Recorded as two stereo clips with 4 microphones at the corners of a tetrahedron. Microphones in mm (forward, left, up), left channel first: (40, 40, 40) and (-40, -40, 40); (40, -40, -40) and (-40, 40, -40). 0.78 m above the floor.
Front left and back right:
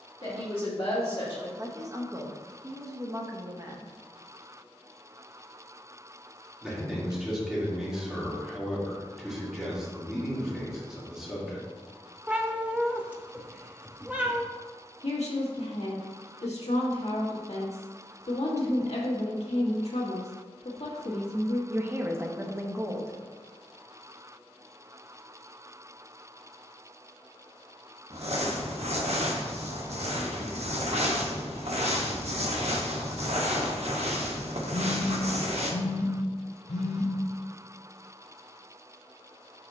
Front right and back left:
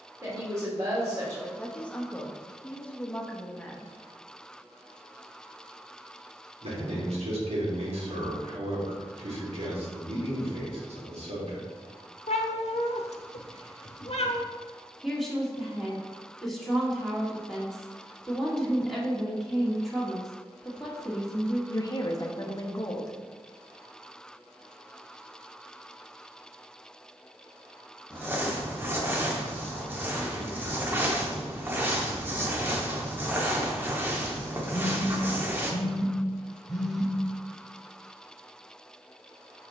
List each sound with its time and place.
0.2 s a woman speaking: 90° left, 2 m
1.6 s a woman speaking: 115° right, 0.9 m
6.6 s a man speaking: 140° left, 2.5 m
12.3 s a cat meowing: 60° right, 0.9 m
15.0 s a woman speaking: 45° left, 1.7 m
21.7 s a woman speaking: 75° right, 0.7 m
28.1 s crumpling: 155° right, 1.0 m
34.7 s a phone buzzing: 45° left, 0.9 m